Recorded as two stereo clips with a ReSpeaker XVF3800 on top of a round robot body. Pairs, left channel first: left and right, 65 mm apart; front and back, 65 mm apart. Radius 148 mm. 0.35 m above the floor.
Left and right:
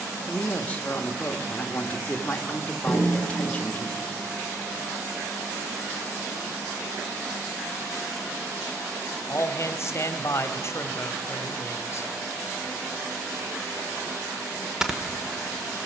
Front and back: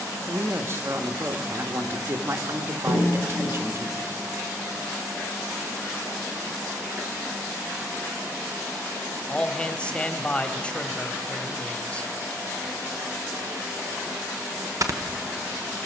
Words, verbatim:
The nurse were on the boat and I wanted to give my undivided attention to them. All hands stand by to trim boat when it rings.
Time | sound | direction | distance
0.3 | a woman speaking | 150° left | 1.3 m
2.9 | a snare drum | 175° left | 7.5 m
9.3 | a man speaking | 70° left | 1.4 m
14.8 | snoring | 170° right | 1.5 m